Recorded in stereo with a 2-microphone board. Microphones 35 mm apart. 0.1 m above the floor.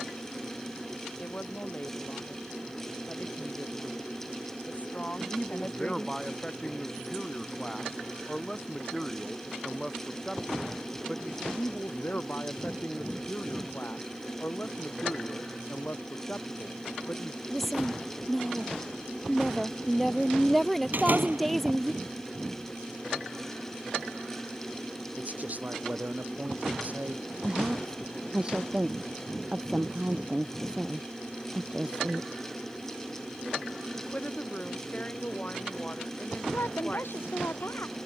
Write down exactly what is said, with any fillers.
It was no label on it. I think we did. The strong evil thereby affecting the superior class are less material and less perceptible, but the evils thereby affecting the superior class are less material and less perceptible, but the... Listen, no. Never, never, never in a thousand days and you... It's just like whether an appointment, say... Uh-huh. I shall think of some kind of things to say after I sleep. Quitted the room, carrying the wine and water, and then... What the message for our path?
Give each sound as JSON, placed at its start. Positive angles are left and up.
{"t": 1.2, "sound": "a woman speaking", "side_deg": 45}
{"t": 5.2, "sound": "a man speaking", "side_deg": 10}
{"t": 11.4, "sound": "a man speaking", "side_deg": 50}
{"t": 17.5, "sound": "a woman speaking", "side_deg": 0}
{"t": 20.9, "sound": "a door slam", "side_deg": -55}
{"t": 25.2, "sound": "a man speaking", "side_deg": -45}
{"t": 27.4, "sound": "a woman speaking", "side_deg": -25}
{"t": 33.9, "sound": "a woman speaking", "side_deg": 40}
{"t": 36.5, "sound": "a woman speaking", "side_deg": 70}